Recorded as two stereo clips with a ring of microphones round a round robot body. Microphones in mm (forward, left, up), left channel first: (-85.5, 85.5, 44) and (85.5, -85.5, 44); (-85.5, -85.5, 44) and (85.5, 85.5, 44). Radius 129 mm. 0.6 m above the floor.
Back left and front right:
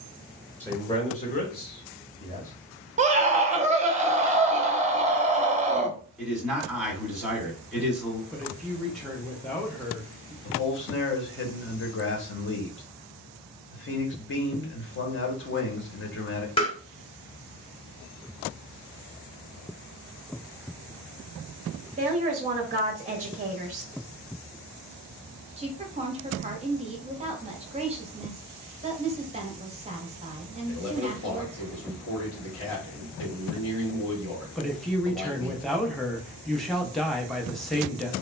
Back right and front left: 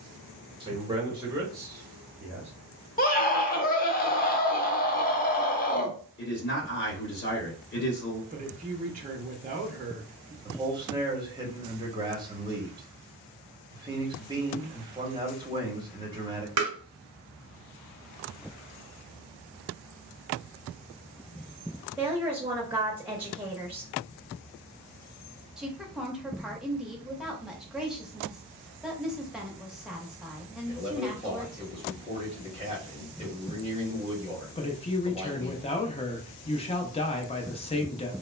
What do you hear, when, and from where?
0.6 s a man speaking: 65° left, 0.9 m; by 2.5 s 125° left, 1.4 m
3.0 s a scream: 95° right, 0.7 m
6.2 s a man speaking: 135° right, 1.5 m
8.3 s a woman speaking: 50° left, 0.6 m
10.4 s a man speaking: 115° left, 0.9 m
16.6 s tapping: 70° left, 0.6 m
22.0 s a woman speaking: 30° right, 0.6 m
25.6 s a woman speaking: 40° right, 0.7 m
30.7 s a man speaking: 160° left, 1.6 m
34.5 s a woman speaking: 135° right, 0.5 m